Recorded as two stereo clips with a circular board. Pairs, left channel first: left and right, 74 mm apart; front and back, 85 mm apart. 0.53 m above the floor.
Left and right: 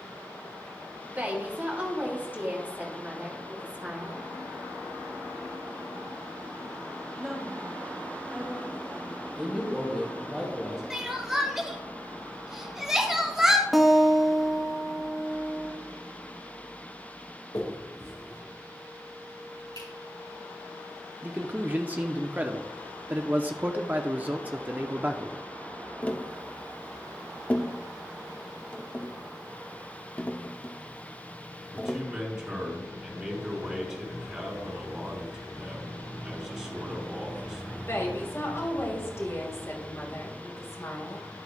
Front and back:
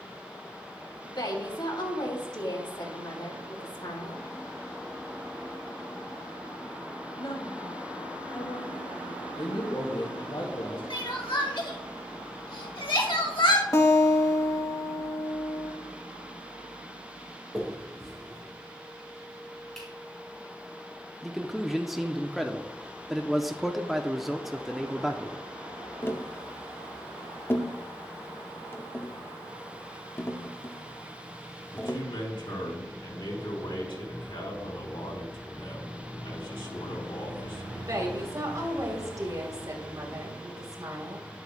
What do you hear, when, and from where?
1.0 s a woman speaking: 20° right, 3 m
7.2 s a woman speaking: 5° right, 3.5 m
9.4 s a man speaking: straight ahead, 2.5 m
10.9 s crying: 5° right, 2 m
13.7 s a guitar: straight ahead, 1.3 m
17.5 s a finger snap: 85° left, 4.5 m
21.2 s a man speaking: 95° right, 0.7 m
26.0 s tapping: 40° left, 0.8 m
31.7 s a man speaking: 10° right, 4.5 m
37.7 s a woman speaking: 140° left, 3 m